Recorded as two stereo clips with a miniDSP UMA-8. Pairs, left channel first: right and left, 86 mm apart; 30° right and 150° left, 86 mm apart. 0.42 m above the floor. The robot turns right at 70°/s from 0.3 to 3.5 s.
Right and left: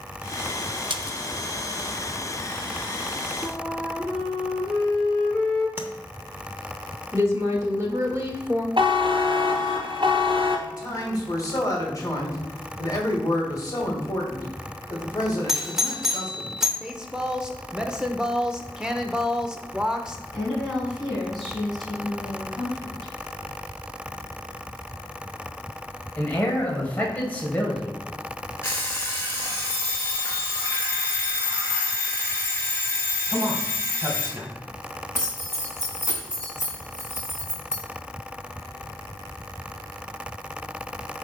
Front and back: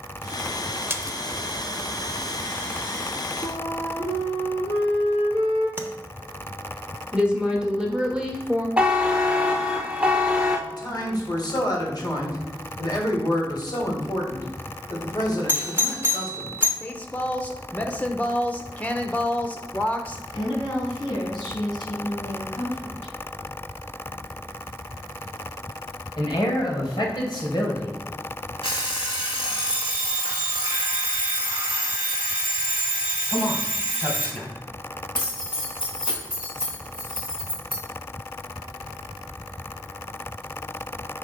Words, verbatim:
It is my deliberately formed... Times were so out of joint, and every word was so important, that the president could not trust them. Baseballs, medicine balls, cannonballs, rocks. Annabelle fears she is taking away her comfort. An air of affected civility. Come on, have a snack.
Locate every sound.
0.9 s a splash: 90° left, 0.5 m; by 1.2 s 110° left, 0.5 m
3.4 s a flute: 15° right, 2 m; by 5.7 s 10° right, 2 m
5.8 s tapping: 120° left, 0.7 m
7.1 s a woman speaking: 80° left, 1.3 m
8.8 s a buzzer: 70° left, 1.3 m
10.7 s a man speaking: 55° right, 2 m
15.5 s a doorbell: 170° left, 1.5 m
16.8 s a woman speaking: 20° left, 0.8 m
20.3 s a woman speaking: straight ahead, 3.5 m
26.2 s a man speaking: 20° right, 2.5 m
28.6 s an alarm clock: 30° right, 2.5 m
33.3 s a man speaking: 35° left, 2.5 m
35.1 s keys jangling: 30° right, 2 m